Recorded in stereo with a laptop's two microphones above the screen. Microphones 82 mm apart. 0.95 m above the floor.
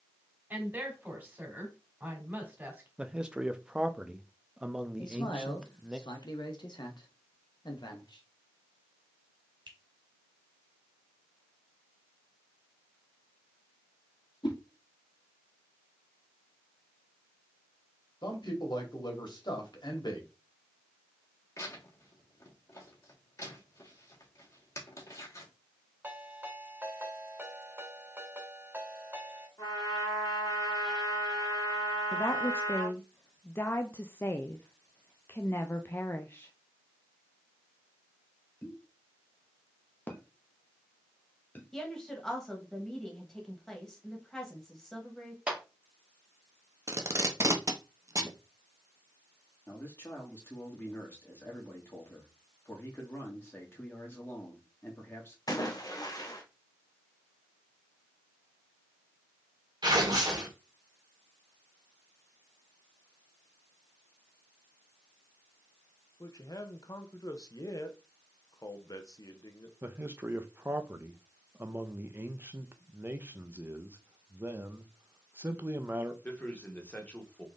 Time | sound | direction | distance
0.5 | a woman speaking | 20° right (ahead or behind) | 3 m
3.0 | a man speaking | 10° right (ahead or behind) | 0.8 m
5.0 | a man speaking | 60° left (ahead or behind) | 1.2 m
9.7 | a finger snap | 70° right (ahead or behind) | 2.0 m
14.4 | a whoosh | 75° left (ahead or behind) | 1.2 m
18.2 | a man speaking | 60° left (ahead or behind) | 2.0 m
21.6 | tearing paper | 40° left (ahead or behind) | 2 m
26.0 | a ringtone | 20° right (ahead or behind) | 2.5 m
29.6 | a trumpet | 50° left (ahead or behind) | 2.5 m
32.1 | a woman speaking | 25° left (ahead or behind) | 0.5 m
38.6 | a pop | 25° left (ahead or behind) | 1.4 m
41.7 | a woman speaking | 5° left (ahead or behind) | 1.3 m
45.5 | a clap | 15° right (ahead or behind) | 1.8 m
46.9 | tape being pulled | 35° right (ahead or behind) | 1.0 m
49.7 | a man speaking | 30° left (ahead or behind) | 2 m
55.5 | a splash | 50° left (ahead or behind) | 1.1 m
59.8 | tearing paper | 55° right (ahead or behind) | 1.4 m
66.2 | a man speaking | 45° left (ahead or behind) | 0.8 m
69.8 | a man speaking | 25° right (ahead or behind) | 0.5 m
76.2 | a man speaking | 20° left (ahead or behind) | 1.1 m